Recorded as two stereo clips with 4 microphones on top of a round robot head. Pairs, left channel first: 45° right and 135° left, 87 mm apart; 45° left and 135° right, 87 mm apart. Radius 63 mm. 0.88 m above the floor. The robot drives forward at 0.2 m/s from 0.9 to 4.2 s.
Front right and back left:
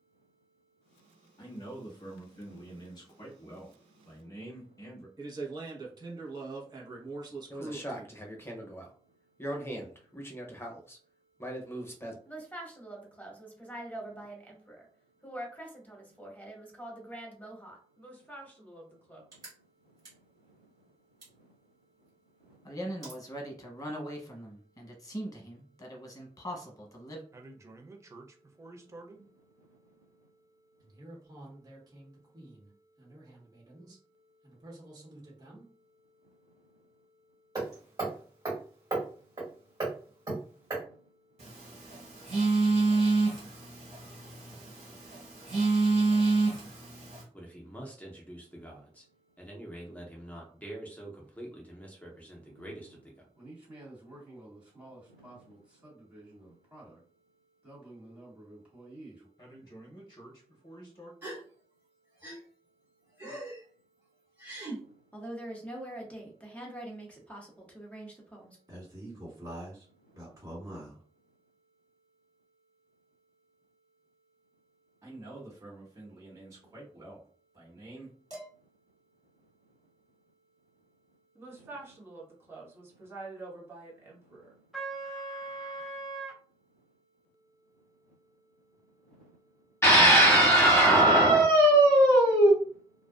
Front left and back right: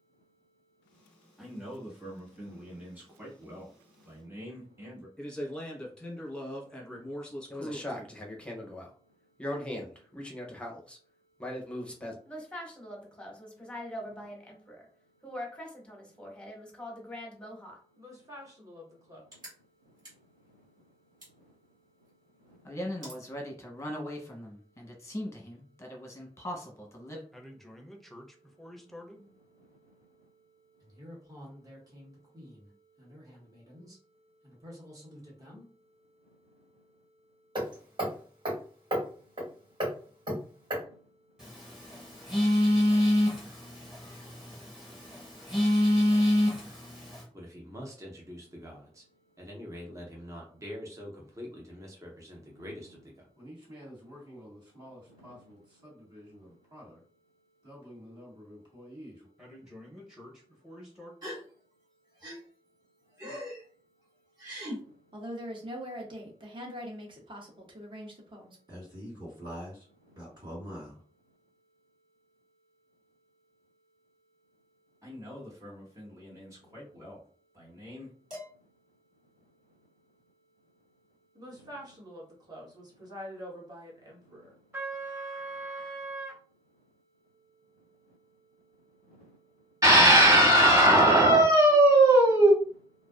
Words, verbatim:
I know the firm of Finley and Ince quite well, by name and... It is a land of tender love and remorseless cruelty. It was a shock to have your candle go out. Your own hand, reaching out to Howells, might have moved spasm. The most fashionable of the clubs was presided over by an emperor, who wore a crescent on his forehead and was called the Grand Mohawk. The most fashionable of the club. Olenin was ready to run away from them, and it seemed to him that it was impossible to live... Having joined the church before he started? And hereupon there came the queen and her handmaidens, and Percival saluted them. But if he must introduce the gods, at any rate let him not dare so completely to misrepresent the greatest of the gods. When each man is working on the smallest possible subdivision of the product, doubling the number of employees. Having joined the church before he started? Although there is nowhere a date, the handwriting makes it possible to arrange the poems. As the eagle flies, about twelve miles. I know the firm of Findlay and Ince quite well, by name. The most fashionable of the clubs was presided over by an emperor.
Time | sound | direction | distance
1.4 | a man speaking | 50° right | 1.3 m
5.2 | a man speaking | 120° left | 1.0 m
7.5 | a man speaking | 20° right | 0.6 m
12.2 | a woman speaking | 10° right | 0.8 m
18.0 | a woman speaking | 110° right | 0.9 m
19.3 | crushing | 175° right | 1.7 m
22.6 | a man speaking | 10° right | 0.8 m
27.3 | a man speaking | 130° left | 0.5 m
30.8 | a man speaking | 175° left | 1.3 m
37.5 | hammering | 170° right | 1.7 m
41.4 | a phone buzzing | 140° left | 0.8 m
47.3 | a man speaking | 110° right | 0.6 m
53.4 | a man speaking | 150° right | 1.6 m
59.4 | a man speaking | 65° right | 0.8 m
61.2 | a gasp | 165° right | 1.7 m
65.1 | a woman speaking | 120° right | 0.8 m
68.7 | a man speaking | 170° right | 2.0 m
75.0 | a man speaking | straight behind | 1.5 m
78.3 | dishes clattering | 175° right | 1.6 m
81.3 | a woman speaking | 165° right | 1.2 m
84.7 | a trumpet | 140° right | 0.9 m
89.8 | a scream | 100° right | 1.3 m